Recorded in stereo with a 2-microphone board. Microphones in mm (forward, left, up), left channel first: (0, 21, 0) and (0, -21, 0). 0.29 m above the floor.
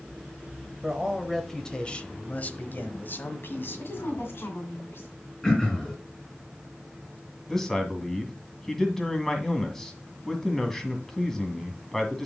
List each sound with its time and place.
0.8 s a man speaking: 10° right (ahead or behind), 1.0 m; by 4.5 s 60° left (ahead or behind), 2 m
3.8 s a woman speaking: 55° left (ahead or behind), 2.0 m
5.4 s throat clearing: 15° left (ahead or behind), 3.5 m
7.5 s a man speaking: 10° left (ahead or behind), 1.9 m